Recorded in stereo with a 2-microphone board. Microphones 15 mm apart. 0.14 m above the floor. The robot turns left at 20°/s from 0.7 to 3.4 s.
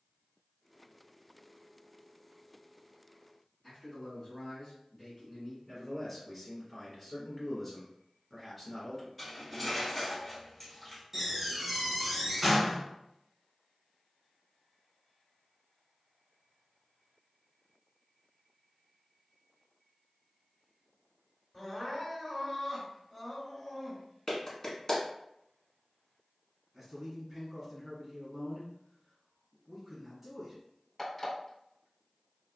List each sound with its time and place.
3.6 s a man speaking: 5° right (ahead or behind), 1.3 m
5.7 s a man speaking: 10° left (ahead or behind), 1.5 m
9.2 s cutlery clinking: 5° left (ahead or behind), 1.6 m
11.1 s a door slam: 15° right (ahead or behind), 0.8 m
21.5 s crying: 25° left (ahead or behind), 1.8 m
24.3 s a clap: 25° left (ahead or behind), 0.9 m
26.7 s a man speaking: 15° right (ahead or behind), 1.3 m
31.0 s an alarm clock: 5° left (ahead or behind), 1.7 m